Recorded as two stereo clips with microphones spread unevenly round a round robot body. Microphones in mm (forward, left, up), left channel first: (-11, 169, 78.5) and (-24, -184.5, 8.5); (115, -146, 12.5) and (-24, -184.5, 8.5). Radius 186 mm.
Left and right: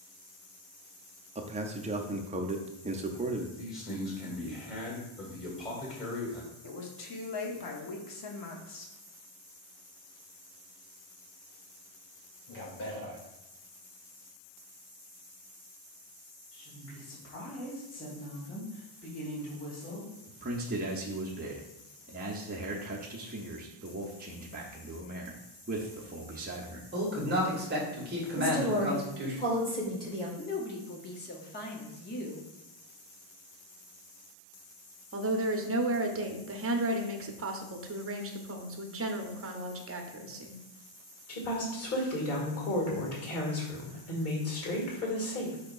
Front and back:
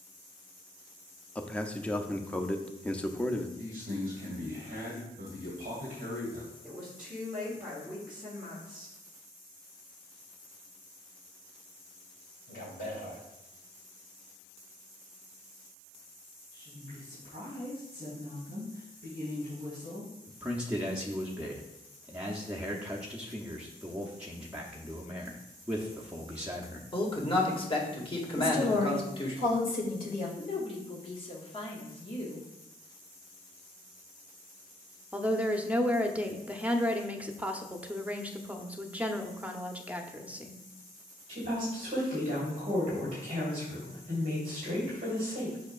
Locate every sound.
1.4 s a man speaking: 65° right, 0.7 m
3.6 s a man speaking: 150° left, 2.0 m
6.6 s a woman speaking: 115° left, 1.4 m
12.5 s a man speaking: 30° left, 3 m
16.5 s a woman speaking: 140° left, 3.5 m
20.3 s a man speaking: 90° right, 0.8 m
26.9 s a man speaking: 35° right, 2.0 m
28.4 s a woman speaking: 5° left, 2 m
30.4 s a woman speaking: 30° left, 1.1 m
35.1 s a woman speaking: 90° right, 1.0 m
41.3 s a woman speaking: 140° left, 2.5 m